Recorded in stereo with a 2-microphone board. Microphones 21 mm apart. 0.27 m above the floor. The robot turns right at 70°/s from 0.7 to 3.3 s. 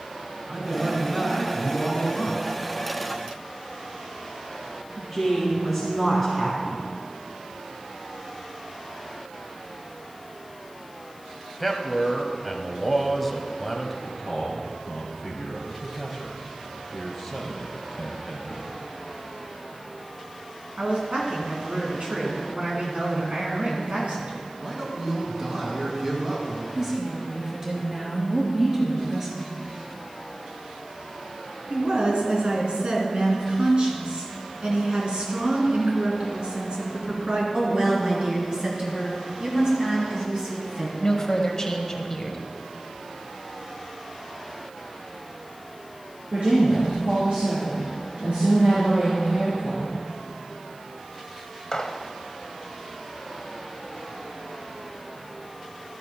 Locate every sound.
0.5 s a man speaking: 10° right, 2.5 m; by 2.4 s 110° left, 2.5 m
5.0 s a woman speaking: 10° right (ahead or behind), 2.5 m
11.6 s a man speaking: centre (ahead or behind), 1.2 m
14.0 s a man speaking: 10° right (ahead or behind), 4 m
20.8 s a man speaking: 60° right (ahead or behind), 3 m
24.6 s a man speaking: 30° right (ahead or behind), 3 m
26.8 s a woman speaking: 30° right (ahead or behind), 4 m
31.7 s a woman speaking: 55° right (ahead or behind), 2.5 m
37.5 s a woman speaking: 35° right (ahead or behind), 2 m
41.0 s a woman speaking: 25° left (ahead or behind), 1.4 m
46.3 s a woman speaking: 75° right (ahead or behind), 3.5 m
51.7 s a gunshot: 30° left (ahead or behind), 0.7 m